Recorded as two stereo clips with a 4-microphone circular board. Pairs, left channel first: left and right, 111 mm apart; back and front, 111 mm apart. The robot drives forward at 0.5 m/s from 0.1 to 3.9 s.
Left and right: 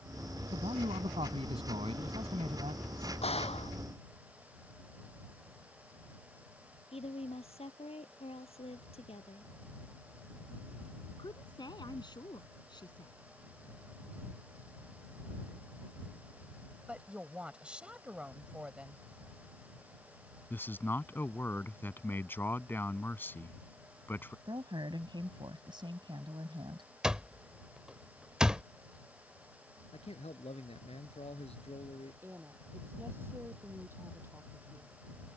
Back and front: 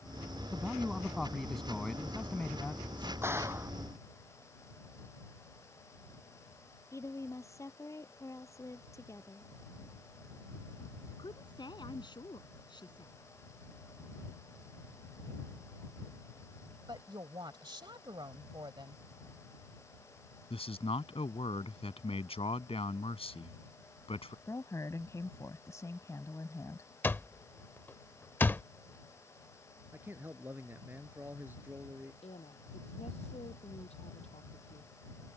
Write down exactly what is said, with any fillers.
The value of the property destroyed is estimated at... Either we must separate or else live together. Couldn't say, I'm sure, she said. But you'll want a chaperone for them. This is not a word that may draw down mercy, but... Bill heard and came forth, the same candle in hand. I can't help loving that man for all his drollery. Anna, it's necessary for me to have a talk with you.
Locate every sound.
0.5 s a man speaking: 85° right; by 3.1 s 110° right
3.2 s a gunshot: 70° left
6.9 s a woman speaking: 115° left
11.2 s a woman speaking: 135° left
16.9 s a woman speaking: 15° right
20.5 s a man speaking: 160° left
24.4 s a woman speaking: 125° right
27.0 s an alarm clock: 160° right
29.9 s a man speaking: 70° left
32.2 s a woman speaking: 160° right